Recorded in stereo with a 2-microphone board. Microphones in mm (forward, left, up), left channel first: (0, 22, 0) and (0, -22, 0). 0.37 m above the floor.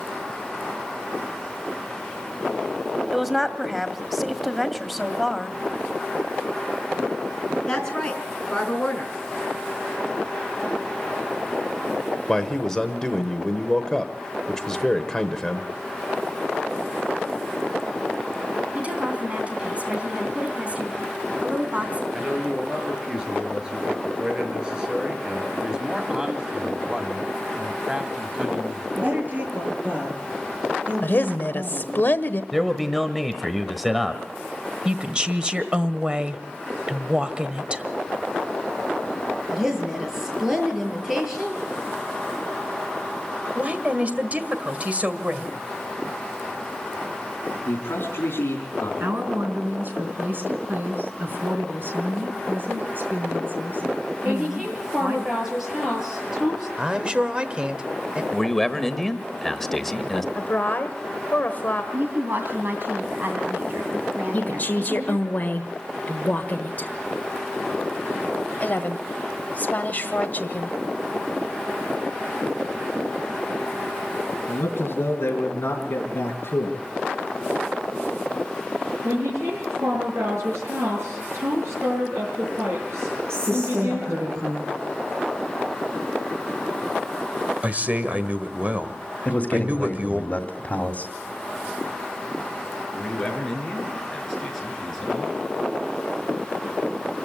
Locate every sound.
3.1 s a woman speaking: 5° right (ahead or behind), 1.9 m
7.7 s a woman speaking: 20° left (ahead or behind), 5 m
12.3 s a man speaking: 10° left (ahead or behind), 1.1 m
18.8 s a woman speaking: 30° right (ahead or behind), 3.5 m
22.1 s a man speaking: 15° right (ahead or behind), 5.5 m
25.6 s a man speaking: 20° right (ahead or behind), 2.5 m
29.0 s a woman speaking: 40° right (ahead or behind), 7 m
31.0 s a woman speaking: 45° left (ahead or behind), 1.1 m
32.5 s a man speaking: centre (ahead or behind), 1.2 m
34.9 s a woman speaking: 25° right (ahead or behind), 1.3 m
39.5 s a woman speaking: 10° right (ahead or behind), 6 m
43.5 s a woman speaking: 30° right (ahead or behind), 1.9 m
47.6 s a man speaking: 55° left (ahead or behind), 3.5 m
49.0 s a woman speaking: 45° right (ahead or behind), 4 m
54.2 s a woman speaking: 10° right (ahead or behind), 7 m
56.8 s a man speaking: 20° right (ahead or behind), 1.3 m
58.3 s a man speaking: 5° left (ahead or behind), 1.5 m
60.4 s a woman speaking: 40° left (ahead or behind), 1.6 m
61.9 s a woman speaking: 50° right (ahead or behind), 2.5 m
64.3 s a woman speaking: 35° left (ahead or behind), 1.6 m
68.6 s a woman speaking: 40° left (ahead or behind), 1.4 m
74.5 s a man speaking: 50° left (ahead or behind), 3 m
79.0 s a woman speaking: 75° right (ahead or behind), 6.5 m
83.3 s a woman speaking: 65° right (ahead or behind), 9.5 m
87.6 s a man speaking: 35° right (ahead or behind), 1.5 m
89.2 s a man speaking: 30° left (ahead or behind), 1.6 m
92.9 s a man speaking: 10° left (ahead or behind), 7 m